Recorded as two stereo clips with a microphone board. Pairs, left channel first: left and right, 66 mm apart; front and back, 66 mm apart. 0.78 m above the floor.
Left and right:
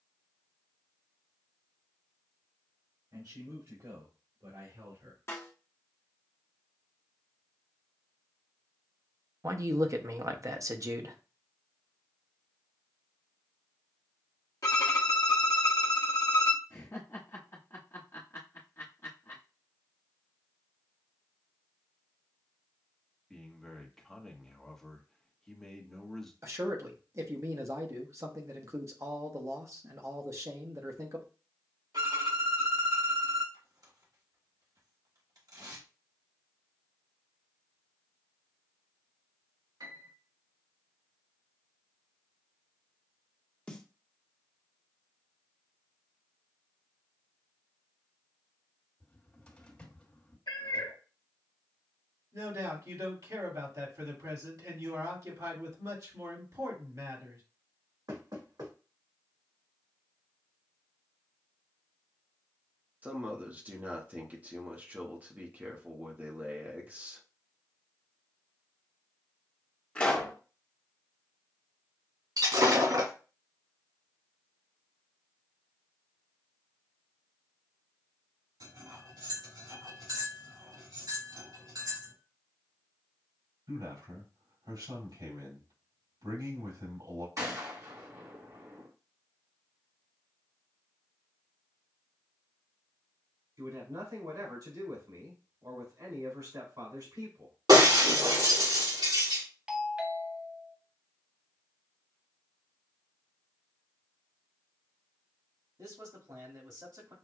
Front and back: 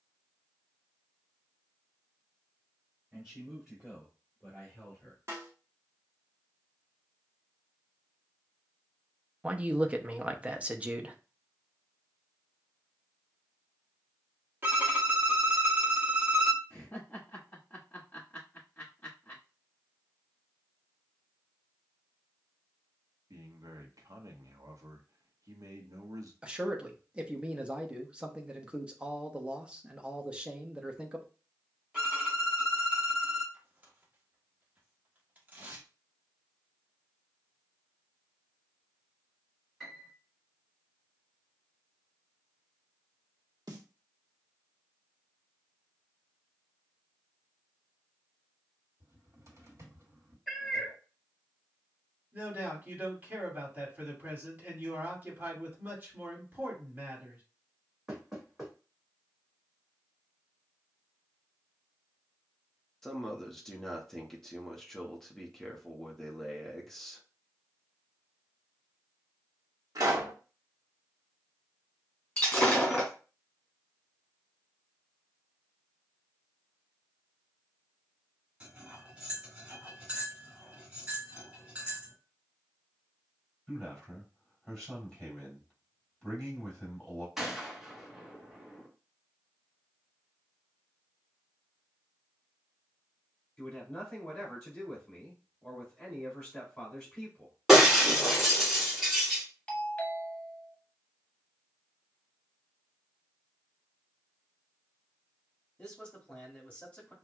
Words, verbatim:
and she moved to go, but I held her. "Why do you look at me like that?" said Jude. Being very cunning, however, he made no res- Assuredly, if you mean as I do, something that includes all the loss and all the shame that are thinkable. No doubt you don't care about that for the present, and you are occupied with much more important matters. Some mothers do not think it too much trouble to be careful where they lay eggs. Soon after, her son came in, bringing with him a lot. She would have nothing whatever to do with me, or with any of her stepfather's people. This was the plan that was subsequent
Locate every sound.
3.1 s a man speaking: 100° right, 2.5 m; by 5.2 s 65° right, 1.8 m
5.3 s a snare drum: 135° left, 1.1 m
9.4 s a man speaking: 110° right, 0.6 m
14.6 s a violin: 120° left, 0.9 m
16.7 s laughter: 60° left, 1.1 m
23.3 s a man speaking: 175° left, 1.0 m
26.4 s a man speaking: 110° right, 0.9 m
31.9 s a violin: 100° right, 3 m
33.5 s tearing paper: 115° right, 1.2 m
39.8 s a piano: 85° right, 2.5 m
43.7 s a snare drum: 165° left, 1.1 m
49.0 s a cupboard door: 160° left, 1.7 m
50.5 s a cat meowing: 90° left, 1.1 m
52.3 s a man speaking: 115° right, 2 m
58.1 s knocking: 95° right, 2 m
63.0 s a man speaking: 75° right, 0.9 m
70.0 s a pop: 160° left, 1.2 m
72.4 s breaking glass: 75° right, 2.5 m
78.6 s cutlery clinking: 105° right, 3 m
83.7 s a man speaking: 85° right, 3 m
87.4 s a gunshot: 95° right, 1.5 m
93.6 s a man speaking: 80° right, 2.5 m
97.7 s breaking glass: 95° right, 3 m
99.7 s a doorbell: 40° right, 0.8 m
105.8 s a man speaking: 70° right, 1.7 m